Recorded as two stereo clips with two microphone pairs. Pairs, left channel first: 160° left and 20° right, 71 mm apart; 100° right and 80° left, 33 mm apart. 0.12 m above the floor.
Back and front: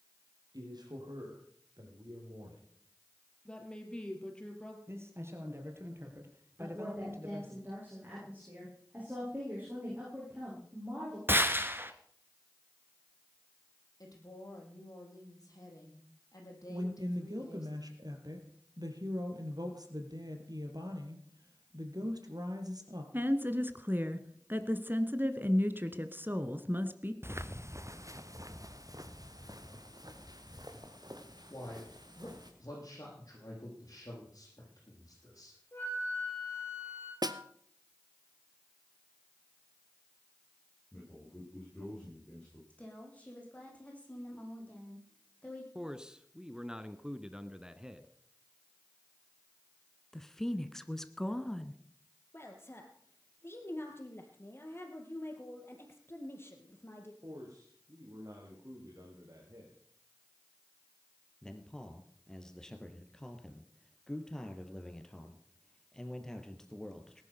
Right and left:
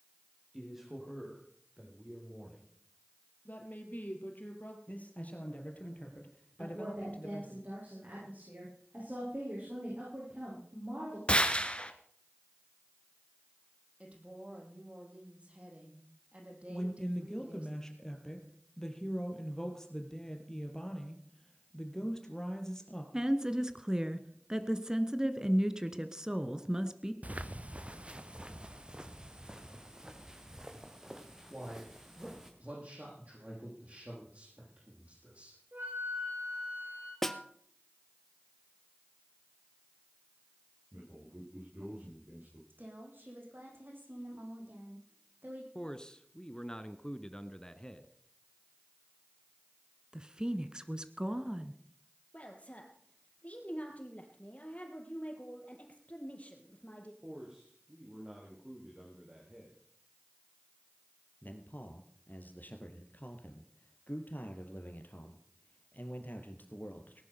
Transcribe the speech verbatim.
It is for her that we are mourning. That may be, but your brother... This I shall endeavor to interpret by Before developing that to the dense and darksome atmosphere, I saw a figure swimming upward come, marvelous. It bore a New Orleans heading, and a day... When in the Gilgamesh epic, the hero invokes the dead Eabani, the ghost rises up. Hence it is clear that the sensitive and nutritive souls must be... Why, what bloodshot, draggled, disheveled spectacle is this? Mythaldred was dozing against the... Still, she was glad to have seen them all again, though he... Of course, we were not included under that head. The phoenix was gone. Well, sir, the evening after you left me, I had what you may call an explanation with my dear... Of course, we were not included under that head. Then Paul, as the shepherd had called him, grew tired of living at home, and went out into the world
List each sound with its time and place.
0.5 s a man speaking: straight ahead, 5.5 m
3.5 s a woman speaking: 125° right, 4 m
4.9 s a man speaking: 65° right, 3.5 m
6.6 s a woman speaking: 50° left, 8 m
11.3 s a gunshot: 65° right, 1.2 m
14.0 s a woman speaking: 130° left, 5.5 m
16.7 s a woman speaking: 30° right, 3 m
23.1 s a woman speaking: 20° left, 1.4 m
27.2 s footsteps: 40° left, 1.1 m; by 32.5 s 5° left, 3.5 m
31.5 s a man speaking: 125° left, 6.5 m
35.7 s a flute: 105° left, 7 m
37.2 s a snare drum: 20° right, 0.9 m
40.9 s a man speaking: 85° left, 9 m
42.7 s a woman speaking: 90° left, 6.5 m
45.8 s a man speaking: 85° right, 1.1 m
50.1 s a woman speaking: 90° left, 1.2 m
52.3 s a woman speaking: 145° right, 3.5 m
57.2 s a man speaking: 25° left, 4.5 m
61.4 s a man speaking: 120° right, 2.5 m